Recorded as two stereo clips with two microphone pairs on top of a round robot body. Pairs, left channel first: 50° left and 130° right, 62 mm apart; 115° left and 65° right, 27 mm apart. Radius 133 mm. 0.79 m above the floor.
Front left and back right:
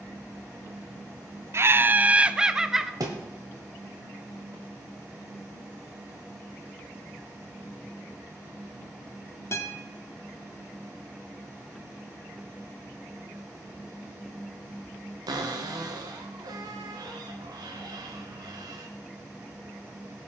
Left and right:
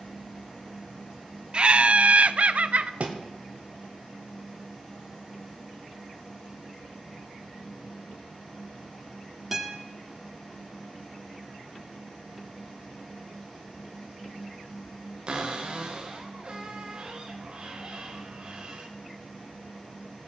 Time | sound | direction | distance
1.5 | laughter | 85° right | 0.5 m
3.0 | a thud | 100° right | 1.2 m
9.5 | a guitar | 15° left | 2 m
15.3 | a cupboard door | 120° right | 1.2 m